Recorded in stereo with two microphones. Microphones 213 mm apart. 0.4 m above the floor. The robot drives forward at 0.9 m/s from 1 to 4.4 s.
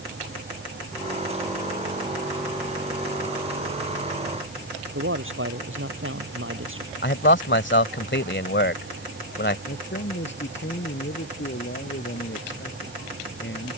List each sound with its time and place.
5.0 s a man speaking: 70° right (ahead or behind)
7.0 s a man speaking: 60° left (ahead or behind)
9.7 s a man speaking: 60° left (ahead or behind)